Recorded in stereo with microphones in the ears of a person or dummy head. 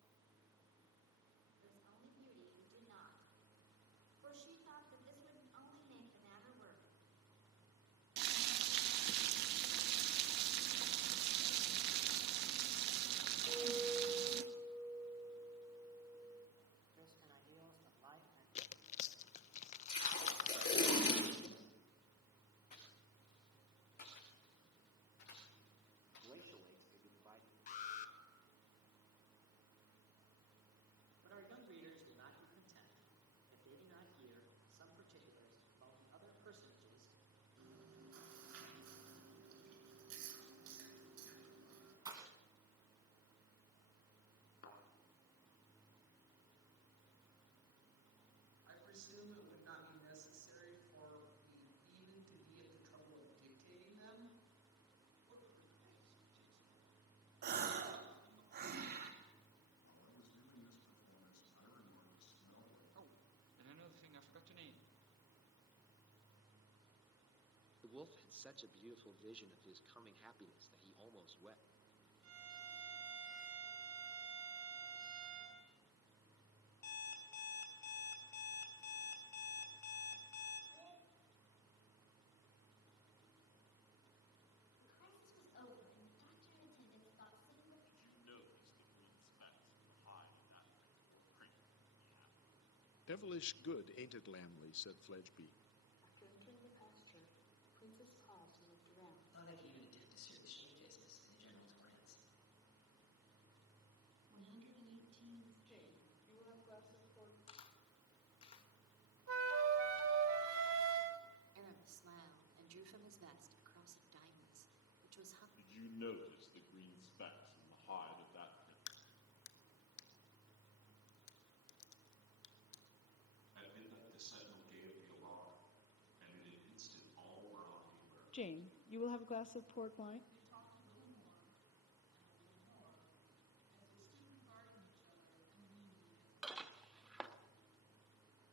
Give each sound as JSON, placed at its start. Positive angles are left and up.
{"t": 1.6, "sound": "a woman speaking", "side_deg": -60, "distance_m": 4.5}
{"t": 8.2, "sound": "boiling", "side_deg": -60, "distance_m": 1.8}
{"t": 13.4, "sound": "a clink", "side_deg": 20, "distance_m": 8.0}
{"t": 16.9, "sound": "a man speaking", "side_deg": -20, "distance_m": 3.0}
{"t": 18.6, "sound": "tearing paper", "side_deg": 35, "distance_m": 0.7}
{"t": 19.9, "sound": "tape being pulled", "side_deg": 40, "distance_m": 8.5}
{"t": 22.7, "sound": "footsteps", "side_deg": 45, "distance_m": 5.5}
{"t": 26.2, "sound": "a man speaking", "side_deg": -15, "distance_m": 2.5}
{"t": 27.7, "sound": "an alarm", "side_deg": 35, "distance_m": 1.4}
{"t": 31.2, "sound": "a man speaking", "side_deg": -65, "distance_m": 3.5}
{"t": 37.6, "sound": "chewing", "side_deg": -80, "distance_m": 6.0}
{"t": 42.0, "sound": "breaking glass", "side_deg": -15, "distance_m": 1.9}
{"t": 44.6, "sound": "a thud", "side_deg": 50, "distance_m": 4.5}
{"t": 48.7, "sound": "a woman speaking", "side_deg": -80, "distance_m": 9.0}
{"t": 55.3, "sound": "a man speaking", "side_deg": -65, "distance_m": 8.5}
{"t": 57.4, "sound": "a gasp", "side_deg": -50, "distance_m": 3.0}
{"t": 59.8, "sound": "a man speaking", "side_deg": 90, "distance_m": 6.0}
{"t": 63.0, "sound": "a man speaking", "side_deg": -65, "distance_m": 2.5}
{"t": 67.8, "sound": "a man speaking", "side_deg": -10, "distance_m": 0.9}
{"t": 72.2, "sound": "a violin", "side_deg": -80, "distance_m": 9.5}
{"t": 76.8, "sound": "an alarm clock", "side_deg": 60, "distance_m": 3.0}
{"t": 80.7, "sound": "a child speaking", "side_deg": -15, "distance_m": 4.5}
{"t": 84.8, "sound": "a woman speaking", "side_deg": 55, "distance_m": 9.0}
{"t": 87.9, "sound": "a man speaking", "side_deg": 80, "distance_m": 3.0}
{"t": 93.1, "sound": "a man speaking", "side_deg": 55, "distance_m": 0.8}
{"t": 96.0, "sound": "a woman speaking", "side_deg": 25, "distance_m": 3.5}
{"t": 99.3, "sound": "a man speaking", "side_deg": 75, "distance_m": 7.5}
{"t": 104.3, "sound": "a woman speaking", "side_deg": -35, "distance_m": 9.0}
{"t": 105.7, "sound": "a woman speaking", "side_deg": 15, "distance_m": 5.5}
{"t": 107.5, "sound": "a camera shutter", "side_deg": 30, "distance_m": 2.0}
{"t": 109.3, "sound": "a flute", "side_deg": -80, "distance_m": 2.5}
{"t": 111.5, "sound": "a woman speaking", "side_deg": -80, "distance_m": 2.5}
{"t": 115.6, "sound": "a man speaking", "side_deg": 55, "distance_m": 1.5}
{"t": 118.9, "sound": "a crack", "side_deg": 75, "distance_m": 1.3}
{"t": 123.5, "sound": "a man speaking", "side_deg": -75, "distance_m": 10.0}
{"t": 128.3, "sound": "a woman speaking", "side_deg": 40, "distance_m": 0.7}
{"t": 130.3, "sound": "a woman speaking", "side_deg": -60, "distance_m": 7.5}
{"t": 136.4, "sound": "dishes clattering", "side_deg": 0, "distance_m": 1.2}